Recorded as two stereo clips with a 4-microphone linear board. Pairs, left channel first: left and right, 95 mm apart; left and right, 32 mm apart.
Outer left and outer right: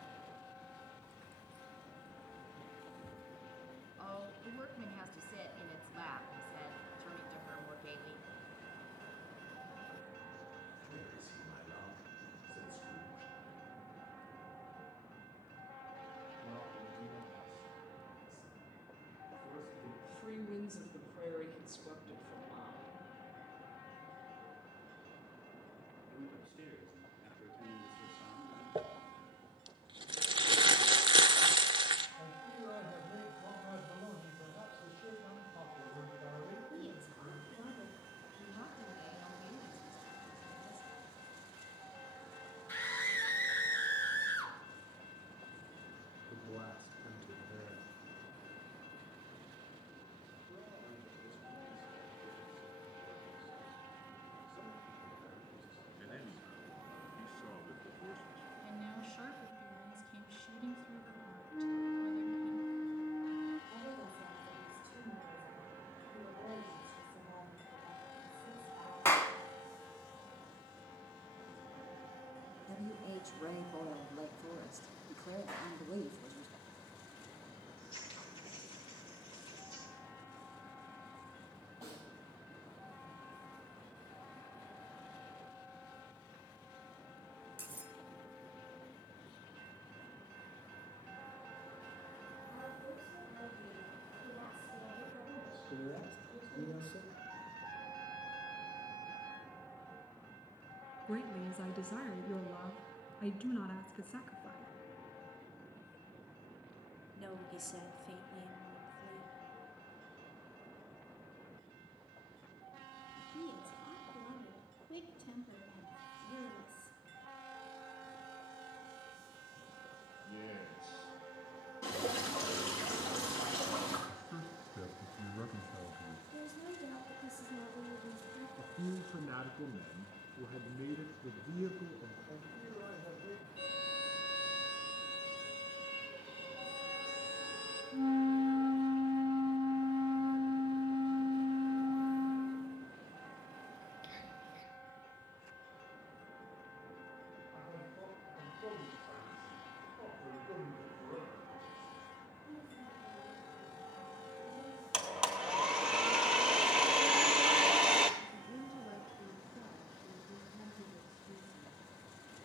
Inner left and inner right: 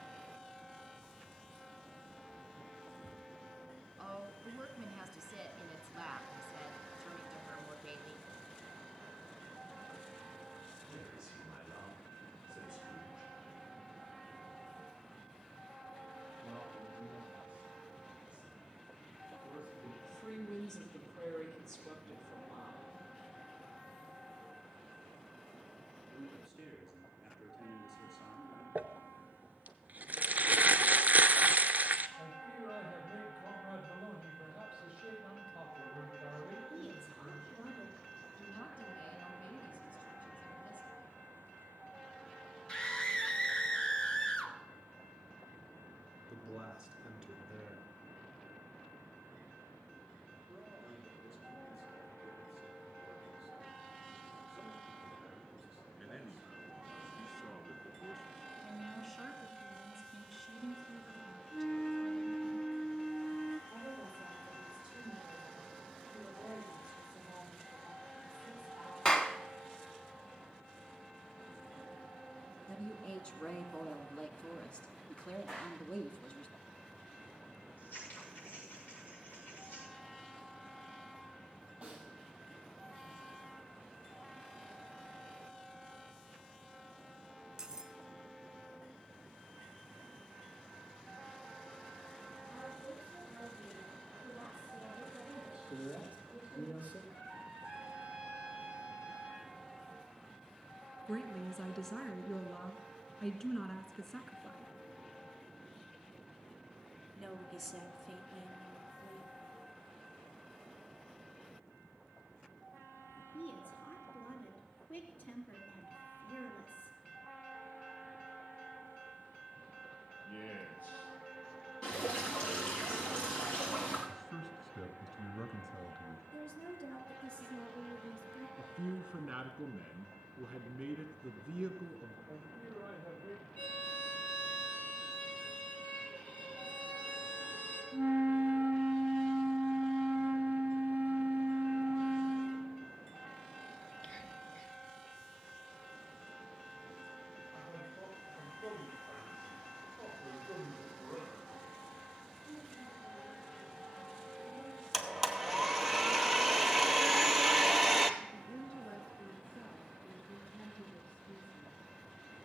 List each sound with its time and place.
1.0 s keys jangling: 30° left (ahead or behind), 1.0 m; by 3.3 s centre (ahead or behind), 2 m
4.0 s a woman speaking: 10° right (ahead or behind), 1.3 m
10.8 s a man speaking: 20° right (ahead or behind), 8.5 m
16.4 s a man speaking: 40° right (ahead or behind), 8.5 m
20.0 s a woman speaking: 10° left (ahead or behind), 4 m
26.1 s a man speaking: 10° right (ahead or behind), 2 m
28.8 s crumpling: 60° right (ahead or behind), 0.6 m
32.2 s a man speaking: 25° right (ahead or behind), 6.5 m
36.7 s a woman speaking: centre (ahead or behind), 5 m
38.4 s a woman speaking: 70° left (ahead or behind), 3.5 m
42.7 s a scream: 25° left (ahead or behind), 1.9 m
46.3 s a man speaking: 20° right (ahead or behind), 2.5 m
50.5 s a man speaking: 5° right (ahead or behind), 5 m
56.0 s a man speaking: 10° left (ahead or behind), 1.7 m
58.6 s a woman speaking: 5° left (ahead or behind), 1.6 m
61.5 s a flute: 45° left (ahead or behind), 0.9 m
63.7 s a woman speaking: 20° right (ahead or behind), 7 m
69.0 s a clap: 25° left (ahead or behind), 1.1 m
72.7 s a woman speaking: 35° left (ahead or behind), 1.6 m
75.5 s a clap: centre (ahead or behind), 7 m
77.8 s scissors: 65° left (ahead or behind), 5.5 m
81.8 s a snare drum: 30° right (ahead or behind), 5.5 m
87.6 s cutlery clinking: 20° right (ahead or behind), 0.7 m
92.5 s a woman speaking: 40° right (ahead or behind), 5.5 m
95.7 s a man speaking: 65° left (ahead or behind), 3.5 m
97.1 s a trumpet: 40° right (ahead or behind), 5.5 m
101.1 s a woman speaking: 10° left (ahead or behind), 1.9 m
107.2 s a woman speaking: centre (ahead or behind), 1.4 m
113.3 s a woman speaking: 60° left (ahead or behind), 3 m
120.2 s a man speaking: 50° left (ahead or behind), 4 m
121.8 s dripping: 30° left (ahead or behind), 6.5 m
124.1 s a man speaking: centre (ahead or behind), 1.2 m
126.3 s a woman speaking: 35° left (ahead or behind), 2.5 m
128.6 s a man speaking: 35° right (ahead or behind), 1.3 m
132.3 s a man speaking: 40° right (ahead or behind), 9 m
133.6 s a violin: 70° left (ahead or behind), 4 m
137.9 s a flute: 55° right (ahead or behind), 1.2 m
143.8 s whispering: 45° left (ahead or behind), 2.0 m
147.5 s a man speaking: 20° right (ahead or behind), 6.5 m
152.4 s a woman speaking: 10° right (ahead or behind), 8.5 m
154.9 s a blender: 5° right (ahead or behind), 1.0 m
158.2 s a woman speaking: 40° left (ahead or behind), 2.5 m